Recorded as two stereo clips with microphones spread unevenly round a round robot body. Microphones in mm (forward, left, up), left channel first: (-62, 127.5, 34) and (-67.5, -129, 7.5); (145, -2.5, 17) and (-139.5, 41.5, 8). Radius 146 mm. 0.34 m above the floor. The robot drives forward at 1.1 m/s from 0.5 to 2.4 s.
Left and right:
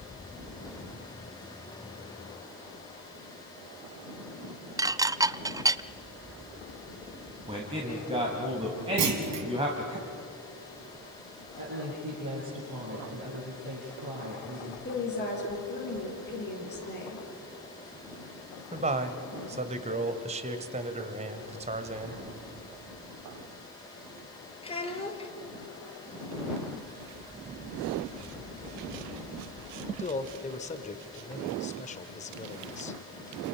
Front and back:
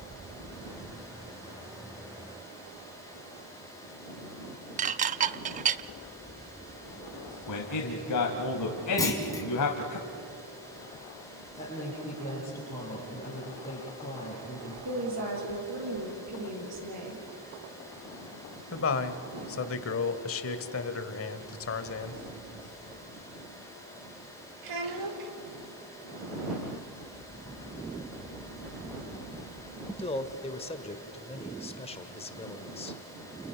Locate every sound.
4.8 s dishes clattering: 150° right, 0.6 m
7.5 s a man speaking: 25° right, 2 m
9.0 s a clunk: 85° right, 2.5 m
11.6 s a woman speaking: 80° right, 7.5 m
14.8 s a woman speaking: 140° left, 8 m
18.7 s a man speaking: 35° right, 1.6 m
24.6 s a child speaking: 160° left, 4 m
30.0 s a man speaking: 45° left, 1.5 m